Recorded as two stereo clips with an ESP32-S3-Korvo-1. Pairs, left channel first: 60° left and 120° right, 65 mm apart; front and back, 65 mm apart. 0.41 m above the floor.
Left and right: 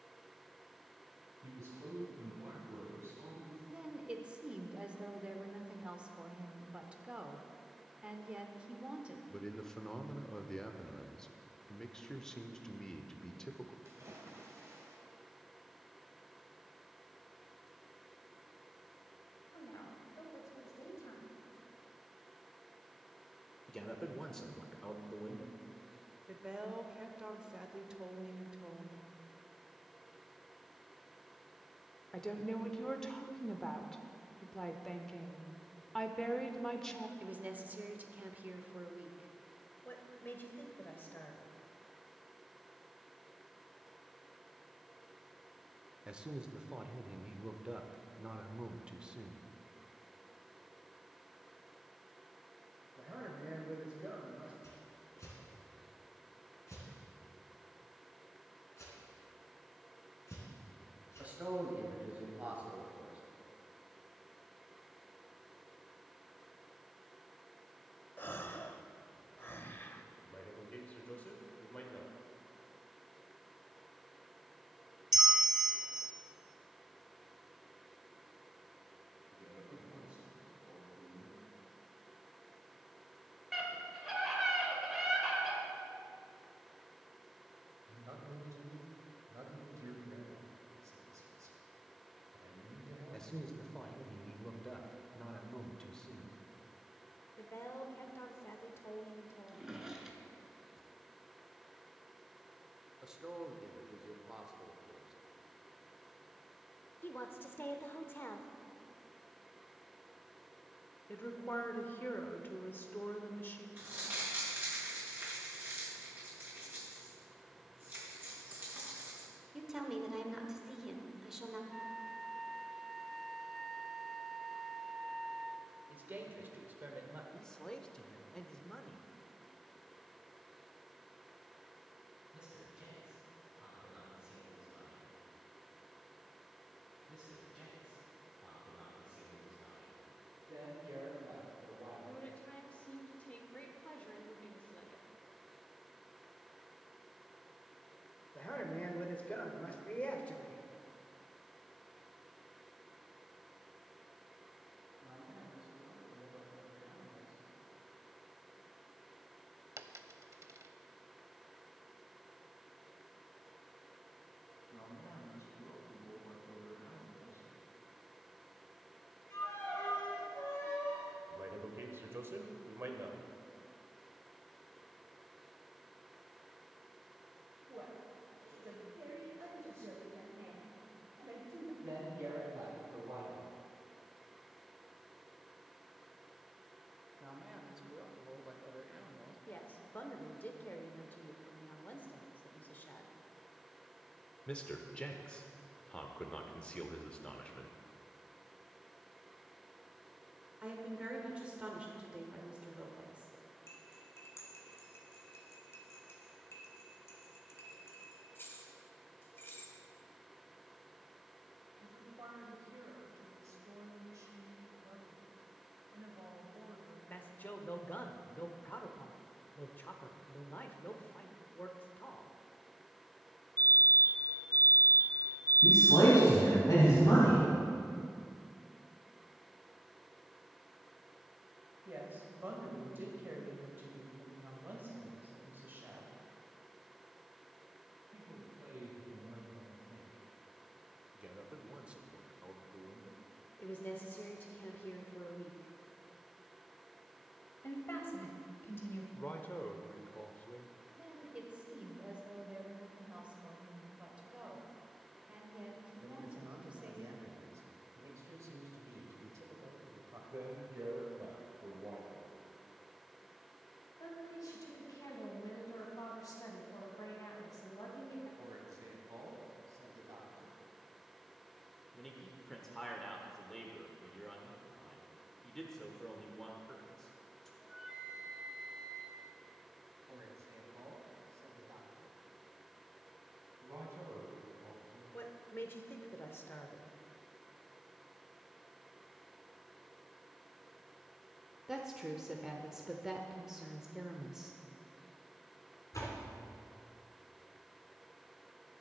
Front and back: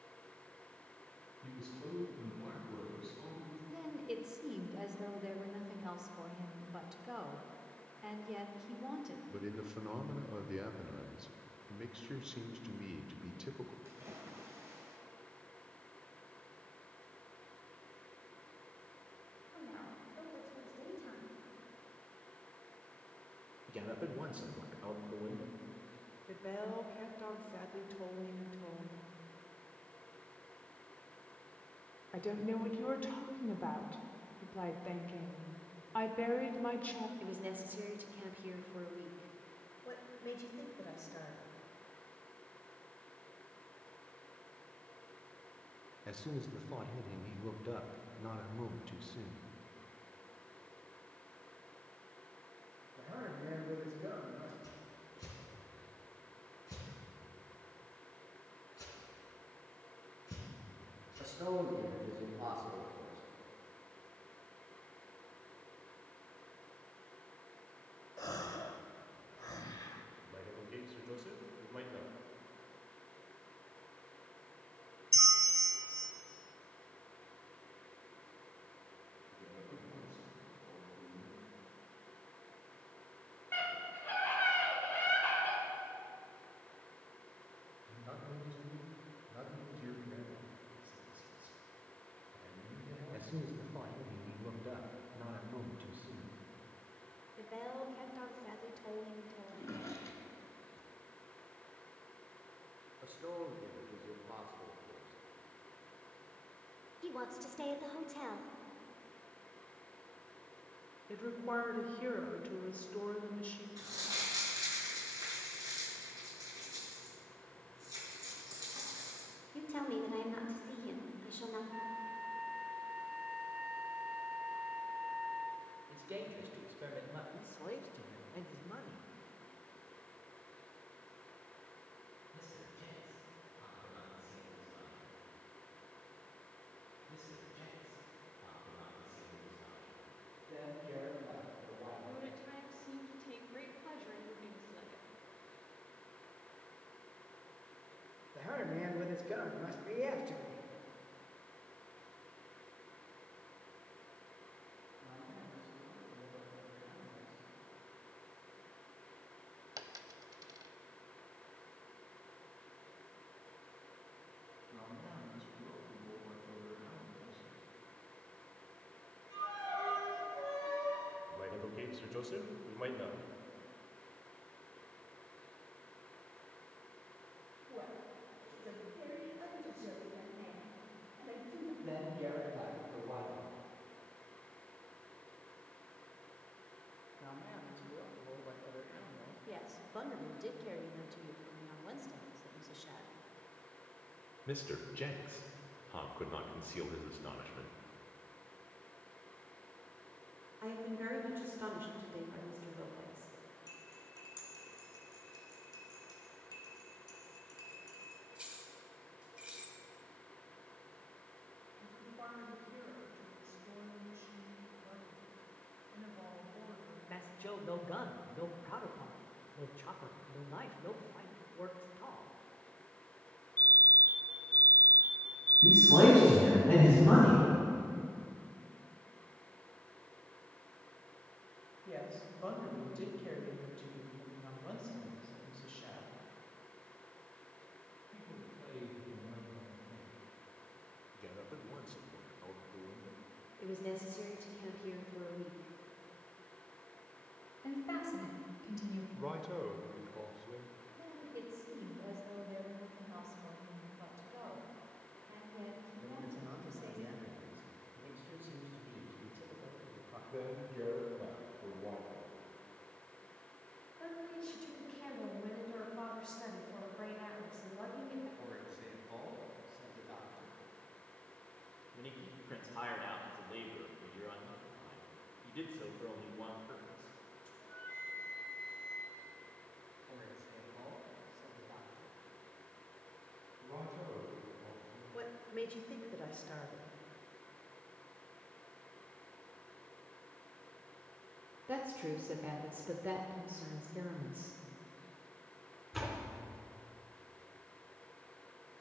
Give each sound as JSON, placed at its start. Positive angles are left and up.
{"t": 1.4, "sound": "a man speaking", "azimuth_deg": -85, "distance_m": 3.0}
{"t": 3.7, "sound": "a woman speaking", "azimuth_deg": -125, "distance_m": 0.9}
{"t": 9.3, "sound": "a man speaking", "azimuth_deg": 125, "distance_m": 0.8}
{"t": 13.8, "sound": "a splash", "azimuth_deg": -150, "distance_m": 2.0}
{"t": 19.5, "sound": "a woman speaking", "azimuth_deg": 40, "distance_m": 1.9}
{"t": 23.7, "sound": "a man speaking", "azimuth_deg": 135, "distance_m": 0.9}
{"t": 26.3, "sound": "a woman speaking", "azimuth_deg": -50, "distance_m": 1.0}
{"t": 32.1, "sound": "a woman speaking", "azimuth_deg": -15, "distance_m": 0.8}
{"t": 37.2, "sound": "a woman speaking", "azimuth_deg": -155, "distance_m": 0.9}
{"t": 39.9, "sound": "a woman speaking", "azimuth_deg": 10, "distance_m": 1.5}
{"t": 46.0, "sound": "a man speaking", "azimuth_deg": -65, "distance_m": 0.8}
{"t": 53.0, "sound": "a man speaking", "azimuth_deg": 170, "distance_m": 1.6}
{"t": 54.6, "sound": "a whoosh", "azimuth_deg": 20, "distance_m": 3.0}
{"t": 61.2, "sound": "a man speaking", "azimuth_deg": 175, "distance_m": 1.8}
{"t": 68.2, "sound": "a gasp", "azimuth_deg": 5, "distance_m": 0.6}
{"t": 70.2, "sound": "a man speaking", "azimuth_deg": 110, "distance_m": 1.6}
{"t": 75.1, "sound": "a bell", "azimuth_deg": 160, "distance_m": 0.9}
{"t": 79.3, "sound": "a man speaking", "azimuth_deg": -40, "distance_m": 3.5}
{"t": 83.5, "sound": "a scream", "azimuth_deg": -35, "distance_m": 1.7}
{"t": 87.9, "sound": "a man speaking", "azimuth_deg": -120, "distance_m": 2.0}
{"t": 93.1, "sound": "a man speaking", "azimuth_deg": 135, "distance_m": 1.3}
{"t": 97.4, "sound": "a woman speaking", "azimuth_deg": 65, "distance_m": 1.1}
{"t": 99.5, "sound": "a drawer", "azimuth_deg": -40, "distance_m": 1.3}
{"t": 103.0, "sound": "a man speaking", "azimuth_deg": 170, "distance_m": 1.0}
{"t": 107.0, "sound": "a woman speaking", "azimuth_deg": 80, "distance_m": 0.9}
{"t": 111.1, "sound": "a woman speaking", "azimuth_deg": 45, "distance_m": 0.9}
{"t": 113.8, "sound": "crumpling", "azimuth_deg": -175, "distance_m": 5.5}
{"t": 119.5, "sound": "a woman speaking", "azimuth_deg": -45, "distance_m": 1.2}
{"t": 121.7, "sound": "a flute", "azimuth_deg": 155, "distance_m": 0.6}
{"t": 125.9, "sound": "a man speaking", "azimuth_deg": -155, "distance_m": 1.4}
{"t": 127.3, "sound": "a man speaking", "azimuth_deg": -10, "distance_m": 0.8}
{"t": 132.3, "sound": "a man speaking", "azimuth_deg": -45, "distance_m": 4.5}
{"t": 137.1, "sound": "a man speaking", "azimuth_deg": -20, "distance_m": 2.5}
{"t": 140.5, "sound": "a man speaking", "azimuth_deg": -145, "distance_m": 5.5}
{"t": 142.1, "sound": "a woman speaking", "azimuth_deg": 40, "distance_m": 1.3}
{"t": 148.3, "sound": "a man speaking", "azimuth_deg": 115, "distance_m": 1.4}
{"t": 155.0, "sound": "a man speaking", "azimuth_deg": 180, "distance_m": 5.0}
{"t": 159.8, "sound": "a dropped coin", "azimuth_deg": -165, "distance_m": 0.6}
{"t": 164.7, "sound": "a man speaking", "azimuth_deg": 100, "distance_m": 2.5}
{"t": 169.3, "sound": "a violin", "azimuth_deg": 5, "distance_m": 4.0}
{"t": 171.3, "sound": "a man speaking", "azimuth_deg": -85, "distance_m": 1.3}
{"t": 177.7, "sound": "a woman speaking", "azimuth_deg": -145, "distance_m": 1.9}
{"t": 181.8, "sound": "a man speaking", "azimuth_deg": -145, "distance_m": 4.5}
{"t": 187.2, "sound": "a man speaking", "azimuth_deg": -40, "distance_m": 1.1}
{"t": 189.5, "sound": "a woman speaking", "azimuth_deg": 95, "distance_m": 1.0}
{"t": 194.5, "sound": "a man speaking", "azimuth_deg": 10, "distance_m": 0.8}
{"t": 200.6, "sound": "a woman speaking", "azimuth_deg": 180, "distance_m": 1.4}
{"t": 203.7, "sound": "cutlery clinking", "azimuth_deg": 15, "distance_m": 2.0}
{"t": 208.3, "sound": "keys jangling", "azimuth_deg": 110, "distance_m": 1.8}
{"t": 211.8, "sound": "a woman speaking", "azimuth_deg": -140, "distance_m": 1.8}
{"t": 217.1, "sound": "a man speaking", "azimuth_deg": 30, "distance_m": 0.9}
{"t": 223.6, "sound": "a fire alarm", "azimuth_deg": 35, "distance_m": 2.5}
{"t": 225.6, "sound": "a man speaking", "azimuth_deg": 55, "distance_m": 3.0}
{"t": 231.8, "sound": "a woman speaking", "azimuth_deg": -70, "distance_m": 2.0}
{"t": 238.1, "sound": "a man speaking", "azimuth_deg": -75, "distance_m": 2.5}
{"t": 241.1, "sound": "a man speaking", "azimuth_deg": -65, "distance_m": 1.0}
{"t": 243.6, "sound": "a woman speaking", "azimuth_deg": 30, "distance_m": 1.0}
{"t": 247.6, "sound": "a woman speaking", "azimuth_deg": 15, "distance_m": 1.9}
{"t": 249.1, "sound": "a man speaking", "azimuth_deg": 100, "distance_m": 1.0}
{"t": 250.9, "sound": "a woman speaking", "azimuth_deg": 175, "distance_m": 1.9}
{"t": 256.0, "sound": "a man speaking", "azimuth_deg": -130, "distance_m": 2.0}
{"t": 260.3, "sound": "a man speaking", "azimuth_deg": -105, "distance_m": 2.0}
{"t": 264.0, "sound": "a woman speaking", "azimuth_deg": 75, "distance_m": 3.0}
{"t": 268.4, "sound": "a man speaking", "azimuth_deg": -100, "distance_m": 2.5}
{"t": 271.9, "sound": "a man speaking", "azimuth_deg": -15, "distance_m": 1.1}
{"t": 277.6, "sound": "a flute", "azimuth_deg": -45, "distance_m": 1.3}
{"t": 280.1, "sound": "a man speaking", "azimuth_deg": -160, "distance_m": 2.5}
{"t": 283.6, "sound": "a man speaking", "azimuth_deg": -165, "distance_m": 2.0}
{"t": 285.1, "sound": "a woman speaking", "azimuth_deg": 55, "distance_m": 0.9}
{"t": 291.7, "sound": "a woman speaking", "azimuth_deg": 165, "distance_m": 0.9}
{"t": 295.9, "sound": "a door slam", "azimuth_deg": 90, "distance_m": 3.0}